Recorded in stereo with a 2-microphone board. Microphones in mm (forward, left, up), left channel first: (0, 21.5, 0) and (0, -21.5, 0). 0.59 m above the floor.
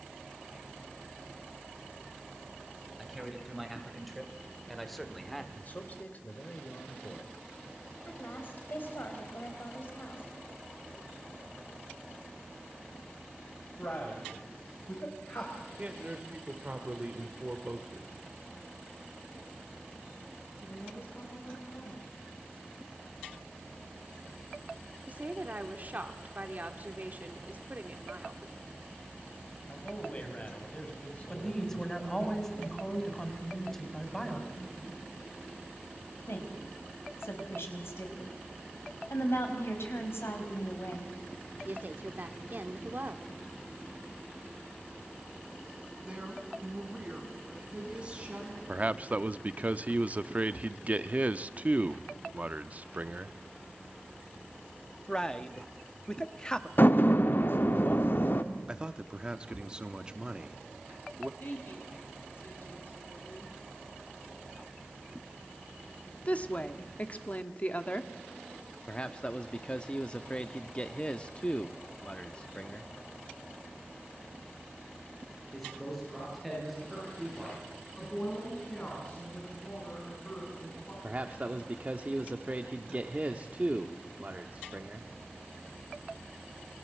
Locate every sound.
3.0 s a man speaking: centre (ahead or behind), 4 m; by 5.4 s 5° left (ahead or behind), 1.6 m
5.5 s a man speaking: 40° left (ahead or behind), 2.5 m
8.1 s a woman speaking: 50° left (ahead or behind), 3.5 m
13.8 s a man speaking: 45° left (ahead or behind), 3.5 m
15.6 s a man speaking: 30° right (ahead or behind), 1.9 m
20.6 s a woman speaking: 55° left (ahead or behind), 4.5 m
25.1 s a woman speaking: 40° right (ahead or behind), 1.9 m
29.7 s a man speaking: 35° left (ahead or behind), 4 m
31.3 s a woman speaking: 10° left (ahead or behind), 4 m
36.3 s a woman speaking: 75° left (ahead or behind), 4.5 m
41.6 s a woman speaking: 50° right (ahead or behind), 1.2 m
46.0 s a woman speaking: 25° right (ahead or behind), 4.5 m
48.7 s a man speaking: 35° right (ahead or behind), 0.7 m
55.1 s a man speaking: 20° left (ahead or behind), 0.9 m
56.8 s a door slam: 55° left (ahead or behind), 1.0 m
58.7 s a man speaking: 20° right (ahead or behind), 1.0 m
61.4 s a woman speaking: 55° left (ahead or behind), 6.5 m
66.2 s a woman speaking: 35° left (ahead or behind), 1.4 m
68.9 s a man speaking: 25° left (ahead or behind), 0.7 m
75.5 s a man speaking: 5° left (ahead or behind), 9 m
78.0 s a woman speaking: 30° left (ahead or behind), 7 m
81.0 s a man speaking: 35° right (ahead or behind), 1.1 m